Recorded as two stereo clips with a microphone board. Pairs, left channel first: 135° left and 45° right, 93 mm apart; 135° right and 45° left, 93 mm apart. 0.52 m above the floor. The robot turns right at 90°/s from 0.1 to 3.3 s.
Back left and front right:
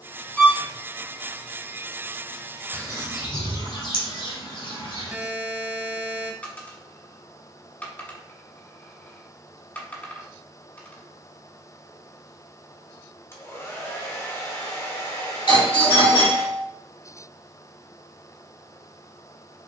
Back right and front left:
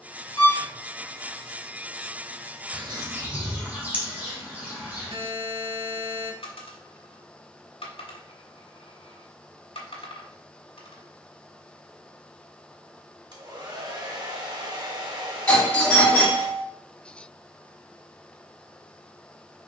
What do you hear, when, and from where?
0.4 s a violin: 145° right, 2.5 m; by 0.6 s 125° right, 2.5 m
2.7 s a bird: 65° left, 1.3 m; by 5.1 s 115° left, 1.3 m
5.1 s a buzzer: 25° left, 0.8 m
6.4 s a dropped coin: 150° right, 1.2 m
13.3 s a hair dryer: 80° left, 1.1 m
15.5 s a doorbell: 150° left, 3 m